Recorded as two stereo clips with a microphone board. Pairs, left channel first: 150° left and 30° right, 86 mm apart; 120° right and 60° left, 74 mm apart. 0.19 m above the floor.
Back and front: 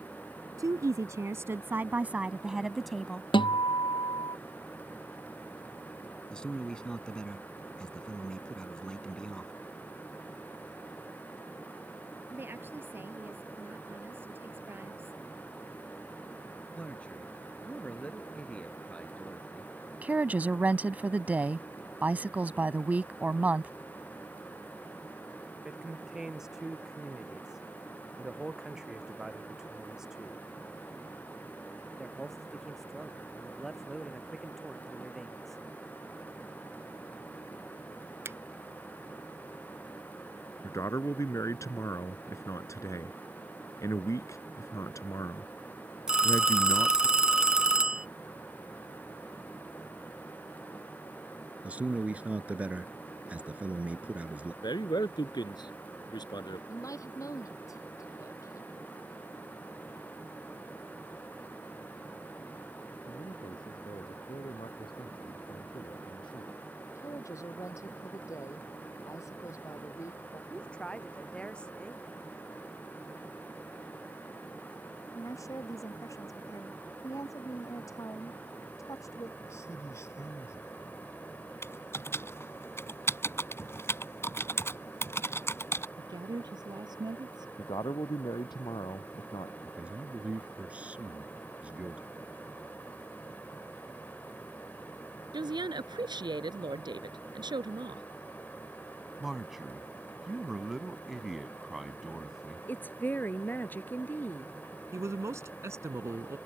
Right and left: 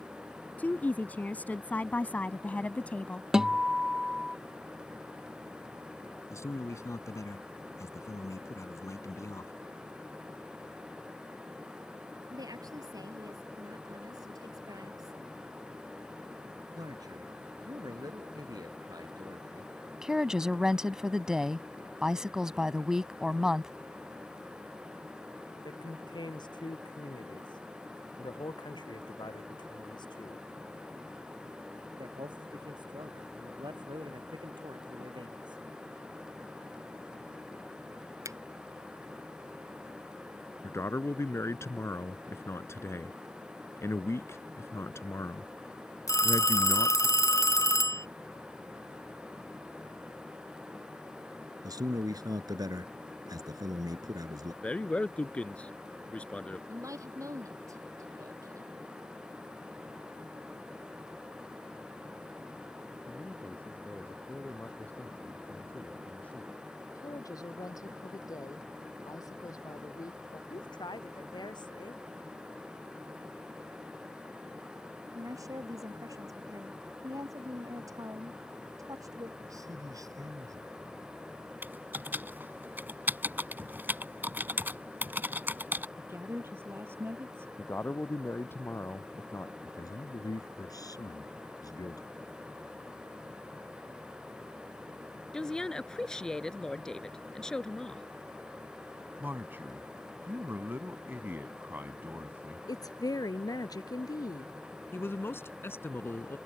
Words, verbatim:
Two easy chairs stood side by side at the head of the table. The sooner we smoke, the better, as the fellow may put out his light and be off. They actually say he is not honest and takes bribes. Archer, what a little idiot, cries Dorothy. Carriages are rented for the day, bicycles by the week or month. It contains two communities, and the whole country is divided between these two. Their pulses become stronger, and the blood flowed in a quickened torrent through their veins. Your daughter will be married tomorrow, if not today. In a week, if not tomorrow. And I do not... The sooner we smoke, the better, as the fellow may put out his light. Very well, Tookins, responded. You might have known that. Carriages are rented for the day, bicycles by the week. You've tried it, I dare say. I'm not sure of these impressions with him. He answered me in a tone touched with see these things. The daughter of his last nuggets? The daughter will be married tomorrow, if not. And I believe her son is guilty. Josiane appreciated Lord David and showed him off. Marjorie, you're a little idiot, cried Dorothy. It's very magic indeed. He was a most estimable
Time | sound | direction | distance
0.6 | a woman speaking | 60° right | ?
3.3 | a guitar | 140° left | ?
6.3 | a man speaking | 135° right | ?
12.3 | a woman speaking | 35° left | ?
16.7 | a man speaking | 75° left | ?
20.0 | a woman speaking | 5° right | ?
25.6 | a man speaking | 115° right | ?
32.0 | a man speaking | 65° left | ?
38.2 | a finger snap | 25° left | ?
40.6 | a man speaking | 165° right | ?
46.1 | a phone ringing | 110° right | ?
51.6 | a man speaking | 40° left | ?
54.6 | a man speaking | 170° left | ?
56.7 | a woman speaking | 100° left | ?
63.1 | a man speaking | 170° left | ?
67.0 | a woman speaking | 155° right | ?
70.5 | a woman speaking | 130° right | ?
75.2 | a woman speaking | 100° left | ?
79.4 | a man speaking | 95° left | ?
81.6 | typing on a keyboard | 110° left | ?
86.0 | a woman speaking | straight ahead | ?
87.6 | a man speaking | straight behind | ?
89.6 | a man speaking | 100° right | ?
95.3 | a woman speaking | 40° right | ?
99.2 | a man speaking | 55° left | ?
102.7 | a woman speaking | 145° right | ?
104.9 | a man speaking | 75° right | ?